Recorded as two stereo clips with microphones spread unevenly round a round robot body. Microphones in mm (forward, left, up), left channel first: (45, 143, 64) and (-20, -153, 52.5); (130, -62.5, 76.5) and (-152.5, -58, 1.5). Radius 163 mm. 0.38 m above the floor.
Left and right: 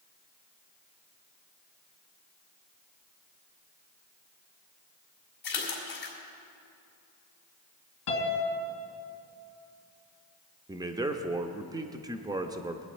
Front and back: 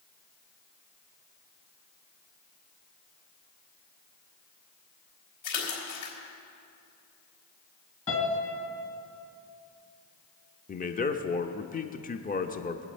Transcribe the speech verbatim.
We may therefore repeat the two parts of our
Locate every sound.
5.4 s a splash: 25° left, 3.5 m
8.1 s a piano: 55° left, 3 m
10.7 s a man speaking: 55° right, 0.8 m